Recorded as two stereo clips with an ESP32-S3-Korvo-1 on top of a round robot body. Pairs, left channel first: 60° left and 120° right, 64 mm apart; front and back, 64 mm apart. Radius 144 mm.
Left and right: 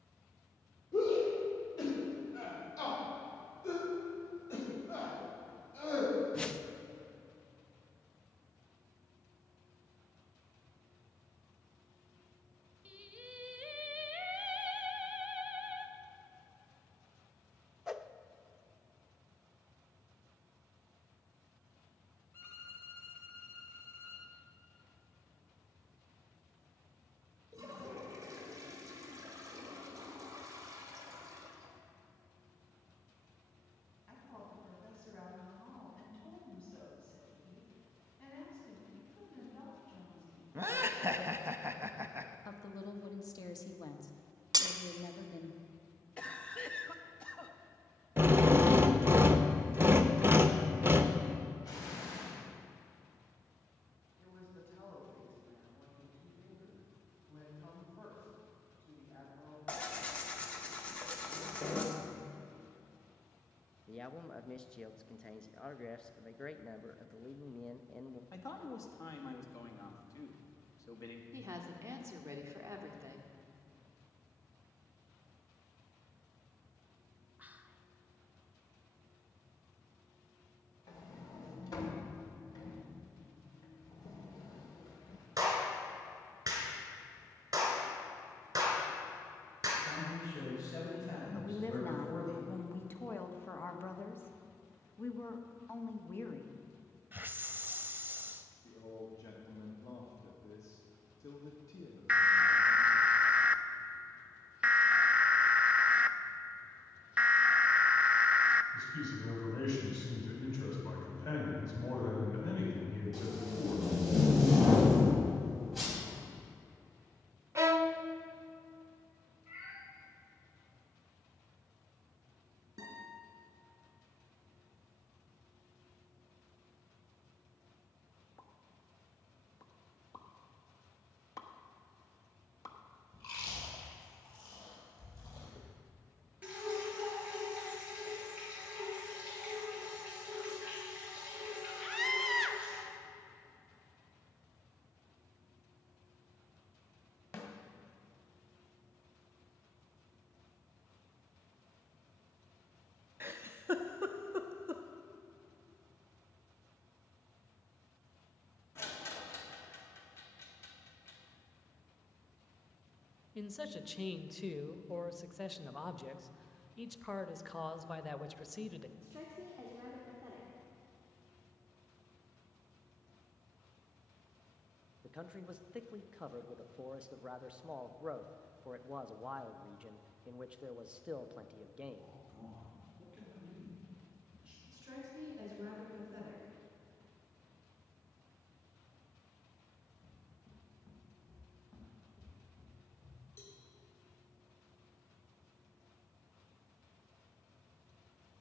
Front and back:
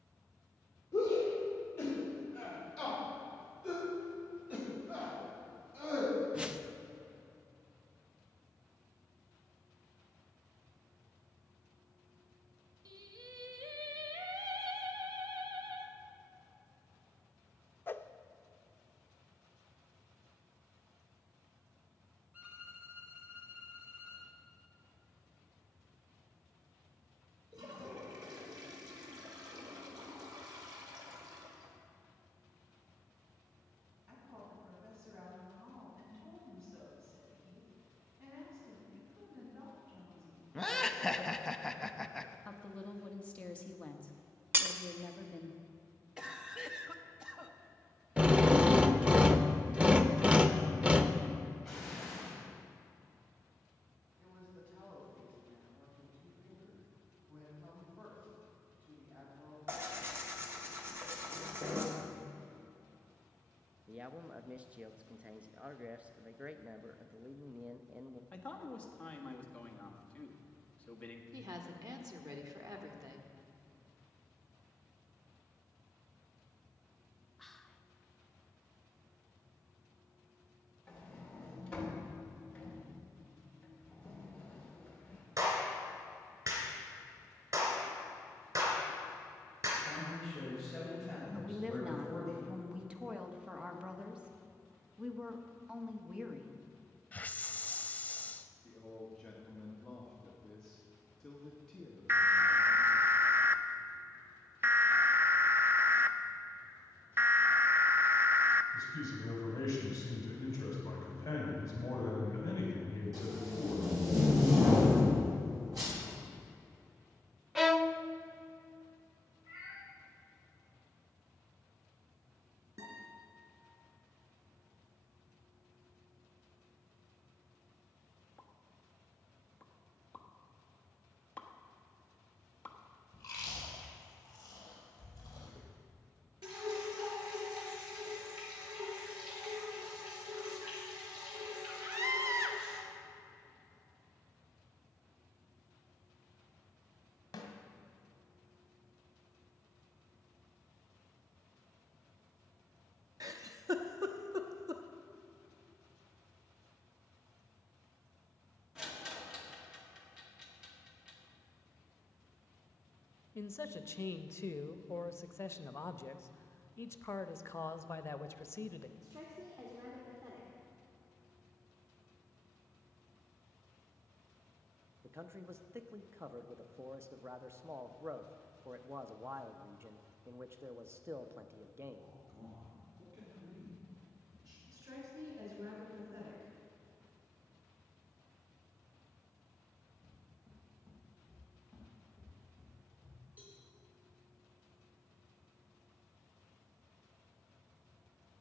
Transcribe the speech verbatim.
I called the professor out in the hall and told him so, said Pete, and asked him if he couldn't adopt Jonesy. Up the little wooden stairs he went, where he had never been. It was the tallow-faced man pointing two fingers who had come first to the Admiral. The album of Miss Childs contains autographs of a great number of the leading men and women. I thought it was time I was going off too. So bidding. He has an answer ready for everything. Counting shows seven times. We live not when we toiled for our brothers. We were only weary. The old gentleman laughed at this, till the tears ran down. This piece of information seemed to interest my companions more than anything he had said before. In such a chain, too, or succession of objects, each part is caused by that which preceded it. Strikes me as rather pathetic. The country was thickly covered with a forest of rather small growth, for it was a wild region in which there was still plenty of game. Oh, go on. What can that mean? Strikes me as rather pathetic.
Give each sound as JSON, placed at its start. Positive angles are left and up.
{"t": 0.9, "sound": "a shout", "azimuth_deg": 45, "distance_m": 3.5}
{"t": 6.3, "sound": "a whoosh", "azimuth_deg": 120, "distance_m": 0.9}
{"t": 12.8, "sound": "singing", "azimuth_deg": 170, "distance_m": 0.8}
{"t": 17.9, "sound": "a whoosh", "azimuth_deg": -40, "distance_m": 0.6}
{"t": 22.3, "sound": "a violin", "azimuth_deg": 115, "distance_m": 2.0}
{"t": 27.5, "sound": "a toilet flushing", "azimuth_deg": -160, "distance_m": 1.5}
{"t": 34.1, "sound": "a woman speaking", "azimuth_deg": 130, "distance_m": 5.5}
{"t": 40.5, "sound": "laughter", "azimuth_deg": -80, "distance_m": 0.8}
{"t": 42.5, "sound": "a woman speaking", "azimuth_deg": 70, "distance_m": 1.2}
{"t": 44.5, "sound": "breaking glass", "azimuth_deg": -125, "distance_m": 0.7}
{"t": 46.2, "sound": "a cough", "azimuth_deg": 115, "distance_m": 1.2}
{"t": 48.2, "sound": "a drill", "azimuth_deg": -125, "distance_m": 0.9}
{"t": 51.6, "sound": "an explosion", "azimuth_deg": 85, "distance_m": 3.5}
{"t": 54.2, "sound": "a man speaking", "azimuth_deg": 120, "distance_m": 5.0}
{"t": 59.7, "sound": "tearing paper", "azimuth_deg": 130, "distance_m": 1.7}
{"t": 63.9, "sound": "a man speaking", "azimuth_deg": 125, "distance_m": 0.6}
{"t": 68.3, "sound": "a man speaking", "azimuth_deg": 65, "distance_m": 1.6}
{"t": 71.3, "sound": "a woman speaking", "azimuth_deg": -165, "distance_m": 1.5}
{"t": 77.4, "sound": "whispering", "azimuth_deg": -85, "distance_m": 0.9}
{"t": 80.9, "sound": "a sliding door", "azimuth_deg": 75, "distance_m": 2.0}
{"t": 85.4, "sound": "a clap", "azimuth_deg": -150, "distance_m": 3.5}
{"t": 89.8, "sound": "a man speaking", "azimuth_deg": 90, "distance_m": 4.0}
{"t": 91.3, "sound": "a woman speaking", "azimuth_deg": 110, "distance_m": 1.4}
{"t": 97.1, "sound": "a hiss", "azimuth_deg": -65, "distance_m": 0.7}
{"t": 98.6, "sound": "a man speaking", "azimuth_deg": 80, "distance_m": 1.5}
{"t": 102.1, "sound": "an alarm", "azimuth_deg": 180, "distance_m": 0.7}
{"t": 108.7, "sound": "a man speaking", "azimuth_deg": 35, "distance_m": 4.5}
{"t": 113.1, "sound": "tape being pulled", "azimuth_deg": 155, "distance_m": 4.5}
{"t": 117.5, "sound": "a violin", "azimuth_deg": -95, "distance_m": 0.7}
{"t": 119.5, "sound": "a cat meowing", "azimuth_deg": 170, "distance_m": 3.5}
{"t": 122.8, "sound": "a guitar", "azimuth_deg": -150, "distance_m": 3.0}
{"t": 128.4, "sound": "a pop", "azimuth_deg": 60, "distance_m": 1.2}
{"t": 133.1, "sound": "chewing", "azimuth_deg": 35, "distance_m": 4.0}
{"t": 136.4, "sound": "dripping", "azimuth_deg": 170, "distance_m": 3.5}
{"t": 141.8, "sound": "a scream", "azimuth_deg": 150, "distance_m": 1.4}
{"t": 147.3, "sound": "a snare drum", "azimuth_deg": 10, "distance_m": 1.8}
{"t": 153.2, "sound": "a giggle", "azimuth_deg": -170, "distance_m": 0.9}
{"t": 158.8, "sound": "a rattle", "azimuth_deg": 105, "distance_m": 2.0}
{"t": 163.3, "sound": "a man speaking", "azimuth_deg": -30, "distance_m": 0.8}
{"t": 169.0, "sound": "a woman speaking", "azimuth_deg": -165, "distance_m": 1.6}
{"t": 175.0, "sound": "a man speaking", "azimuth_deg": 175, "distance_m": 0.8}
{"t": 182.0, "sound": "a man speaking", "azimuth_deg": 170, "distance_m": 2.5}
{"t": 184.7, "sound": "a woman speaking", "azimuth_deg": -155, "distance_m": 5.0}
{"t": 189.8, "sound": "footsteps", "azimuth_deg": 145, "distance_m": 4.0}
{"t": 193.4, "sound": "a cowbell", "azimuth_deg": 115, "distance_m": 1.9}